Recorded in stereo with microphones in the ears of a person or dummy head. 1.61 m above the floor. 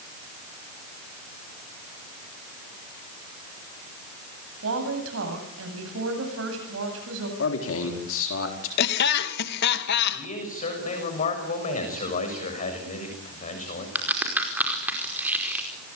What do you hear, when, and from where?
4.6 s a woman speaking: 85° right, 9 m
7.4 s a man speaking: 80° left, 3.5 m
8.8 s laughter: 60° left (ahead or behind), 2 m
10.1 s a man speaking: 45° left (ahead or behind), 7 m
13.9 s a crack: 5° right (ahead or behind), 4.5 m